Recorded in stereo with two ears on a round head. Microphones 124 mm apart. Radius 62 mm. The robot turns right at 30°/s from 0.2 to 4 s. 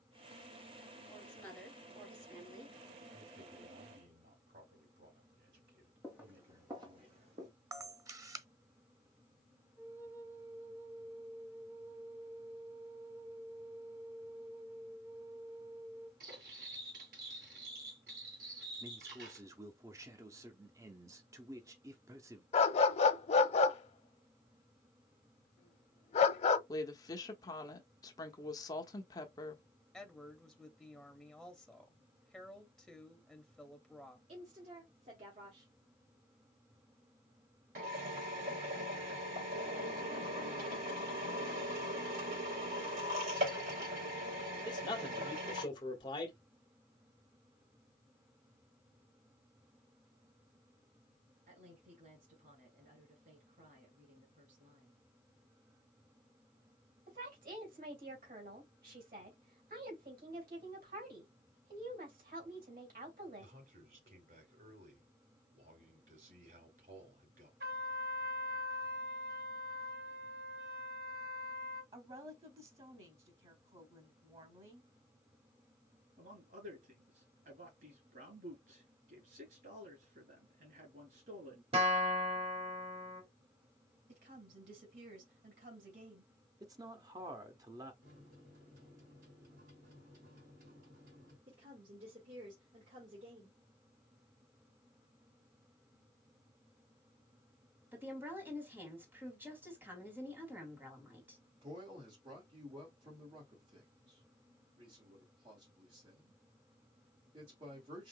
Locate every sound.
1.1 s a woman speaking: 160° left, 3.5 m; by 2.7 s 150° right, 3.5 m
3.1 s a man speaking: 60° right (ahead or behind), 3.5 m; by 7.0 s 75° right (ahead or behind), 3.5 m
6.0 s footsteps: 5° right (ahead or behind), 1.6 m; by 7.5 s 55° right (ahead or behind), 1.7 m
7.7 s a camera shutter: 25° right (ahead or behind), 0.6 m
9.8 s a flute: 15° right (ahead or behind), 0.7 m
16.2 s cutlery clinking: 75° right (ahead or behind), 3 m
18.8 s a man speaking: 20° right (ahead or behind), 0.6 m
22.5 s a dog barking: 50° left (ahead or behind), 0.6 m
26.7 s a woman speaking: 25° left (ahead or behind), 0.9 m
29.9 s a woman speaking: centre (ahead or behind), 0.7 m
34.3 s a woman speaking: 45° right (ahead or behind), 1.4 m
37.8 s a drill: 65° right (ahead or behind), 3 m
44.6 s a man speaking: 30° left (ahead or behind), 1.6 m
51.5 s a woman speaking: 65° right (ahead or behind), 3 m
57.1 s a woman speaking: 70° right (ahead or behind), 3 m
63.4 s a man speaking: 65° right (ahead or behind), 3.5 m
67.6 s a trumpet: 80° right, 1.2 m
71.9 s a woman speaking: 45° right (ahead or behind), 1.1 m
76.2 s a man speaking: 65° right (ahead or behind), 3 m
81.7 s a guitar: 45° right (ahead or behind), 1.7 m
84.1 s a woman speaking: 70° right (ahead or behind), 3 m
86.6 s a man speaking: 25° right (ahead or behind), 0.8 m
88.0 s a microwave: 70° right (ahead or behind), 3.5 m
91.5 s a woman speaking: 55° right (ahead or behind), 2.5 m
97.9 s a woman speaking: 15° right (ahead or behind), 2 m
101.6 s a man speaking: 40° right (ahead or behind), 2 m